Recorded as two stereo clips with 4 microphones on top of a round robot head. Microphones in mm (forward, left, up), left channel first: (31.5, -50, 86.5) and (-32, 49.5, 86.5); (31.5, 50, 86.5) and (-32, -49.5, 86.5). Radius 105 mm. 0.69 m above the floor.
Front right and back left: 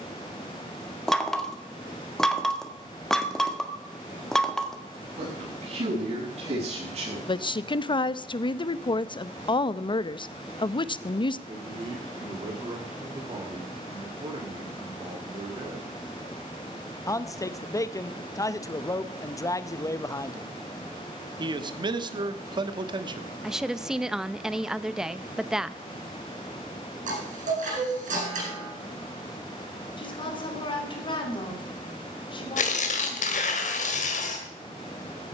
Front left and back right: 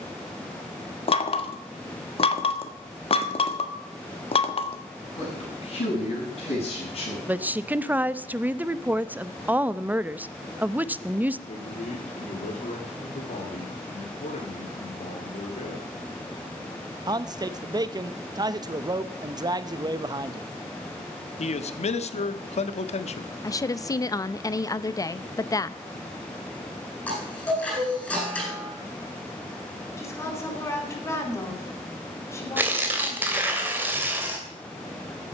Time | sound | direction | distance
1.1 | knocking | 30° left | 1.8 m
5.2 | a man speaking | 90° left | 8.5 m
7.3 | a woman speaking | 55° right | 0.7 m
11.5 | a man speaking | 75° left | 2.5 m
17.1 | a man speaking | 100° right | 0.8 m
21.4 | a man speaking | 75° left | 1.2 m
23.4 | a woman speaking | 40° left | 0.8 m
27.1 | a chime | 135° left | 9.5 m
30.0 | a woman speaking | 10° right | 4.5 m
32.6 | tearing paper | 50° right | 2.5 m